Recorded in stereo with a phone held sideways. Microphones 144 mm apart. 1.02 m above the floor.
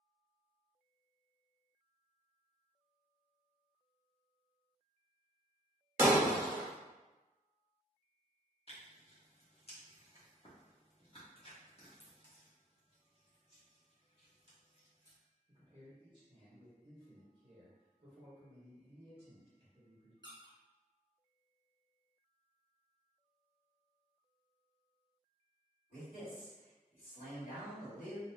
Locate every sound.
6.0 s breaking glass: 25° right (ahead or behind), 0.8 m
8.7 s tearing paper: 45° left (ahead or behind), 1.0 m
15.5 s a man speaking: 35° right (ahead or behind), 1.4 m
20.2 s a squeak: 30° right (ahead or behind), 0.7 m
25.9 s a man speaking: 85° left, 1.6 m